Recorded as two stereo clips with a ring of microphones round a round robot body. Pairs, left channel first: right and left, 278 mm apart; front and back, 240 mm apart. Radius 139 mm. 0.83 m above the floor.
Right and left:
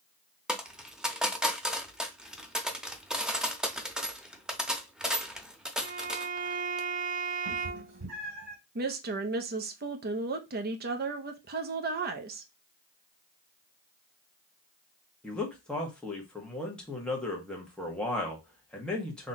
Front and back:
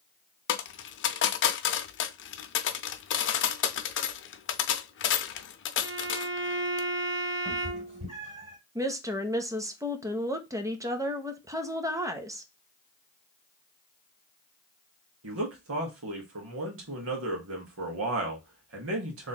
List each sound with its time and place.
0.5 s a dropped coin: straight ahead, 0.6 m
5.8 s a violin: 140° left, 0.9 m
7.5 s a cat meowing: 120° left, 2.5 m
8.8 s a woman speaking: 110° left, 0.8 m
15.2 s a man speaking: 175° right, 1.5 m